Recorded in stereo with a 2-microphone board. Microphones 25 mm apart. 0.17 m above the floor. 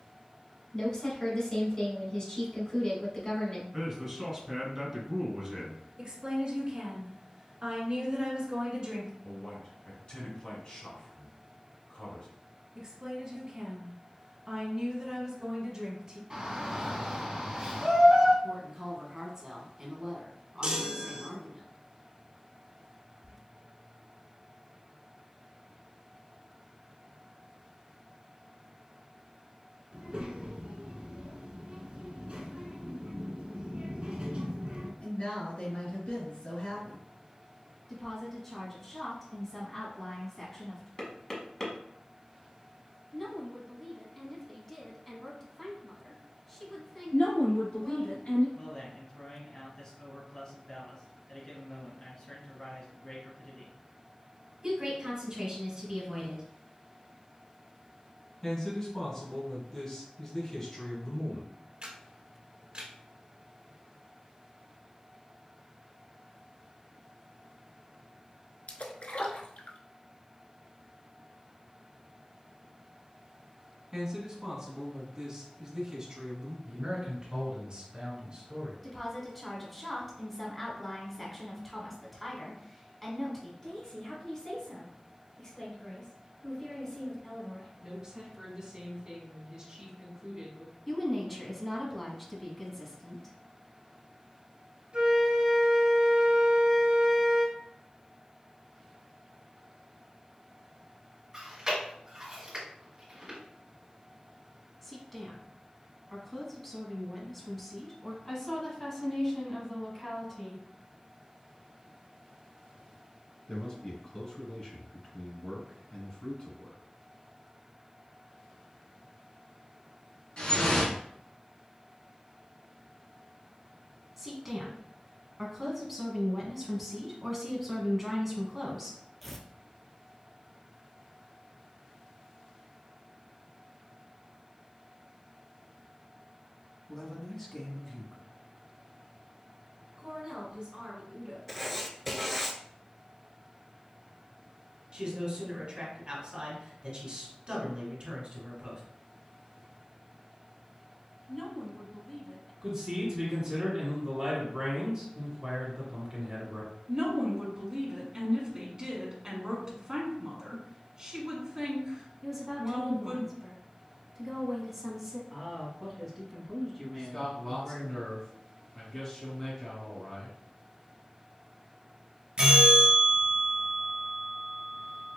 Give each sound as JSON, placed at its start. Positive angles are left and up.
{"t": 0.7, "sound": "a woman speaking", "side_deg": 30, "distance_m": 1.6}
{"t": 3.7, "sound": "a man speaking", "side_deg": -10, "distance_m": 1.5}
{"t": 6.0, "sound": "a woman speaking", "side_deg": -35, "distance_m": 1.6}
{"t": 9.2, "sound": "a man speaking", "side_deg": 35, "distance_m": 2.0}
{"t": 12.8, "sound": "a woman speaking", "side_deg": -20, "distance_m": 1.0}
{"t": 16.3, "sound": "a shout", "side_deg": -20, "distance_m": 1.7}
{"t": 18.4, "sound": "a woman speaking", "side_deg": -25, "distance_m": 1.1}
{"t": 20.6, "sound": "a chime", "side_deg": -40, "distance_m": 0.7}
{"t": 23.2, "sound": "a squeak", "side_deg": -50, "distance_m": 1.3}
{"t": 29.9, "sound": "a child speaking", "side_deg": -50, "distance_m": 1.2}
{"t": 35.0, "sound": "a woman speaking", "side_deg": 55, "distance_m": 2.0}
{"t": 37.9, "sound": "a woman speaking", "side_deg": 10, "distance_m": 1.3}
{"t": 41.0, "sound": "knocking", "side_deg": 20, "distance_m": 1.0}
{"t": 43.1, "sound": "a woman speaking", "side_deg": 10, "distance_m": 1.1}
{"t": 47.1, "sound": "a woman speaking", "side_deg": 60, "distance_m": 2.0}
{"t": 48.6, "sound": "a man speaking", "side_deg": 25, "distance_m": 1.6}
{"t": 54.6, "sound": "a woman speaking", "side_deg": -35, "distance_m": 2.0}
{"t": 58.4, "sound": "a man speaking", "side_deg": 20, "distance_m": 1.8}
{"t": 61.8, "sound": "a camera shutter", "side_deg": -40, "distance_m": 1.1}
{"t": 68.7, "sound": "a splash", "side_deg": 65, "distance_m": 0.7}
{"t": 73.9, "sound": "a man speaking", "side_deg": -25, "distance_m": 1.1}
{"t": 76.7, "sound": "a man speaking", "side_deg": -40, "distance_m": 2.0}
{"t": 78.8, "sound": "a woman speaking", "side_deg": 5, "distance_m": 1.0}
{"t": 83.6, "sound": "a woman speaking", "side_deg": 20, "distance_m": 1.9}
{"t": 87.8, "sound": "a woman speaking", "side_deg": -25, "distance_m": 1.6}
{"t": 90.9, "sound": "a woman speaking", "side_deg": 5, "distance_m": 1.0}
{"t": 94.9, "sound": "a flute", "side_deg": -45, "distance_m": 1.6}
{"t": 101.3, "sound": "chewing", "side_deg": -25, "distance_m": 1.7}
{"t": 104.8, "sound": "a woman speaking", "side_deg": 5, "distance_m": 1.0}
{"t": 108.2, "sound": "a woman speaking", "side_deg": 10, "distance_m": 1.3}
{"t": 113.5, "sound": "a man speaking", "side_deg": 30, "distance_m": 1.8}
{"t": 120.4, "sound": "dripping", "side_deg": 45, "distance_m": 1.5}
{"t": 124.2, "sound": "a woman speaking", "side_deg": -5, "distance_m": 1.5}
{"t": 129.2, "sound": "tearing paper", "side_deg": 5, "distance_m": 0.7}
{"t": 136.9, "sound": "a man speaking", "side_deg": 15, "distance_m": 1.0}
{"t": 140.0, "sound": "a woman speaking", "side_deg": -45, "distance_m": 1.8}
{"t": 141.5, "sound": "writing", "side_deg": 5, "distance_m": 0.6}
{"t": 144.9, "sound": "a man speaking", "side_deg": -40, "distance_m": 1.5}
{"t": 151.3, "sound": "a woman speaking", "side_deg": 15, "distance_m": 1.0}
{"t": 152.6, "sound": "a man speaking", "side_deg": -25, "distance_m": 1.9}
{"t": 156.9, "sound": "a woman speaking", "side_deg": -25, "distance_m": 1.5}
{"t": 162.2, "sound": "a woman speaking", "side_deg": -10, "distance_m": 1.0}
{"t": 165.3, "sound": "a man speaking", "side_deg": 0, "distance_m": 1.1}
{"t": 166.9, "sound": "a man speaking", "side_deg": 15, "distance_m": 1.4}
{"t": 172.4, "sound": "a bell", "side_deg": -45, "distance_m": 1.9}